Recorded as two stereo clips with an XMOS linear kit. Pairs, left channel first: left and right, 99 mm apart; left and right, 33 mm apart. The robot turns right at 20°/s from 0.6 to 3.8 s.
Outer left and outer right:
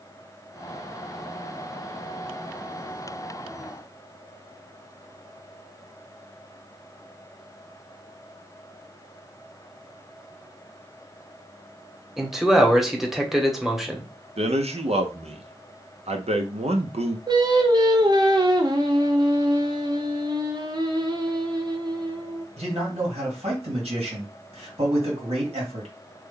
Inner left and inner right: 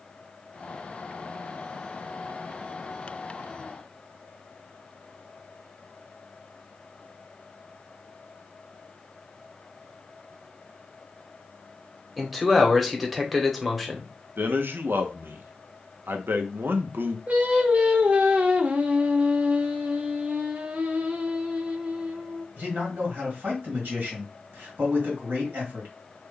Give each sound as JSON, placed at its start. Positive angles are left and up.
{"t": 12.2, "sound": "a man speaking", "side_deg": 0, "distance_m": 0.9}
{"t": 14.4, "sound": "a man speaking", "side_deg": -80, "distance_m": 0.6}
{"t": 17.3, "sound": "singing", "side_deg": -45, "distance_m": 0.7}
{"t": 22.6, "sound": "a man speaking", "side_deg": -75, "distance_m": 2.0}